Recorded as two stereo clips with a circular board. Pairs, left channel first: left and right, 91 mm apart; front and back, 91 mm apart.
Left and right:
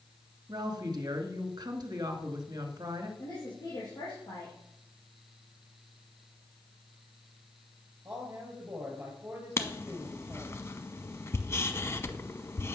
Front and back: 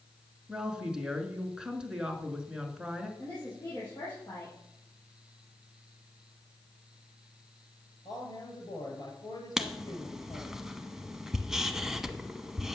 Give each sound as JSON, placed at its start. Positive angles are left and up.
{"t": 0.5, "sound": "a woman speaking", "azimuth_deg": -100, "distance_m": 1.7}
{"t": 3.2, "sound": "a woman speaking", "azimuth_deg": 45, "distance_m": 5.0}
{"t": 8.1, "sound": "a man speaking", "azimuth_deg": -25, "distance_m": 4.0}
{"t": 9.6, "sound": "writing", "azimuth_deg": 100, "distance_m": 0.7}